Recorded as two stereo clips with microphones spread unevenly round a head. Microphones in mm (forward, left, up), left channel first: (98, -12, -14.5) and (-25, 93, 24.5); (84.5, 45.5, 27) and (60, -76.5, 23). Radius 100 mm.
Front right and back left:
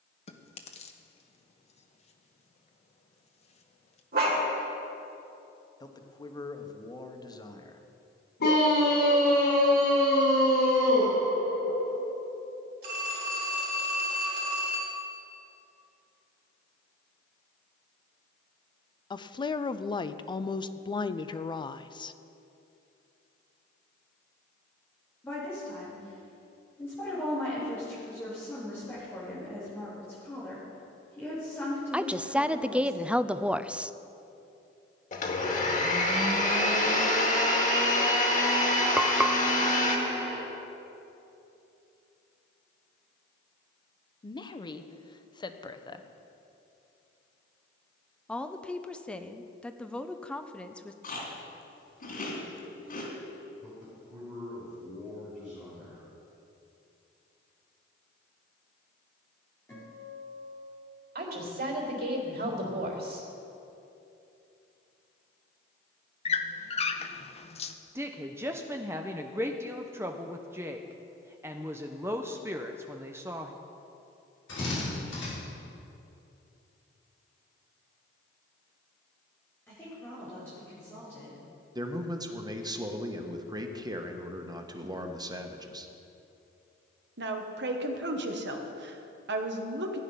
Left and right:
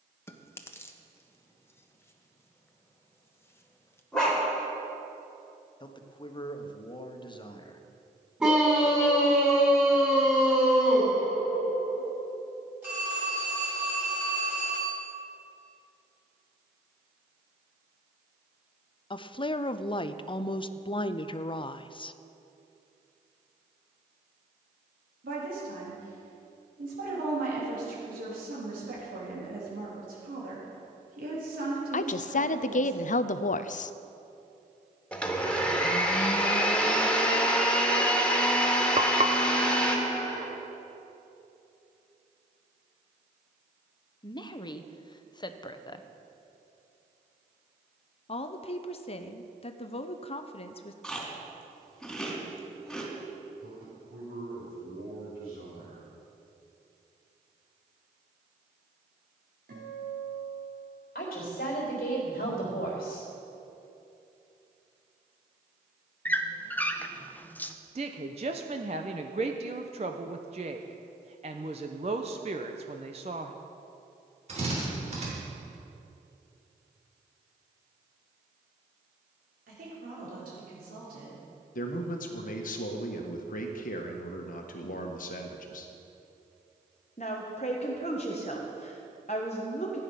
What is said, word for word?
Felt the quiver of warm desire. A flare of light almost blinded her eyes. By this time, in spite of all my efforts to preserve some respect for him as Margaret's father, he had sunk to I his just sat at the gate and held the horse. Mary, said Bertha. All the papers say that the vote of confidence was... Felt the quiver of warm desire. I just sat at the gate and held the horse. Dick had just been having a great deal of trouble with Jake, and was in low spirits when they saw him. I think Ronald ought to be consulted. Their movements were made slowly and with great care in order not to alarm the savages. Now, pray compose yourself. I was looking...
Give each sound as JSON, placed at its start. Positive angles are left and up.
{"t": 0.3, "sound": "chewing", "azimuth_deg": 15, "distance_m": 1.1}
{"t": 4.1, "sound": "a dog barking", "azimuth_deg": 165, "distance_m": 3.0}
{"t": 5.8, "sound": "a man speaking", "azimuth_deg": 25, "distance_m": 1.3}
{"t": 8.4, "sound": "a scream", "azimuth_deg": -20, "distance_m": 6.0}
{"t": 12.8, "sound": "a phone ringing", "azimuth_deg": 175, "distance_m": 3.5}
{"t": 19.1, "sound": "a woman speaking", "azimuth_deg": 25, "distance_m": 0.5}
{"t": 25.2, "sound": "a woman speaking", "azimuth_deg": -120, "distance_m": 3.5}
{"t": 31.9, "sound": "a woman speaking", "azimuth_deg": 60, "distance_m": 0.5}
{"t": 35.1, "sound": "a blender", "azimuth_deg": 0, "distance_m": 2.0}
{"t": 39.0, "sound": "frying", "azimuth_deg": -150, "distance_m": 0.7}
{"t": 44.2, "sound": "a woman speaking", "azimuth_deg": 30, "distance_m": 0.9}
{"t": 48.3, "sound": "a woman speaking", "azimuth_deg": 50, "distance_m": 0.6}
{"t": 51.0, "sound": "chewing", "azimuth_deg": -10, "distance_m": 3.5}
{"t": 53.6, "sound": "a man speaking", "azimuth_deg": -130, "distance_m": 5.5}
{"t": 59.7, "sound": "a guitar", "azimuth_deg": -120, "distance_m": 5.0}
{"t": 61.1, "sound": "a woman speaking", "azimuth_deg": 120, "distance_m": 3.5}
{"t": 66.2, "sound": "a squeak", "azimuth_deg": 10, "distance_m": 0.7}
{"t": 68.0, "sound": "a woman speaking", "azimuth_deg": -155, "distance_m": 0.7}
{"t": 74.5, "sound": "a drill", "azimuth_deg": -70, "distance_m": 5.5}
{"t": 79.7, "sound": "a woman speaking", "azimuth_deg": -125, "distance_m": 4.0}
{"t": 81.8, "sound": "a man speaking", "azimuth_deg": 80, "distance_m": 1.3}
{"t": 87.2, "sound": "a woman speaking", "azimuth_deg": 140, "distance_m": 1.4}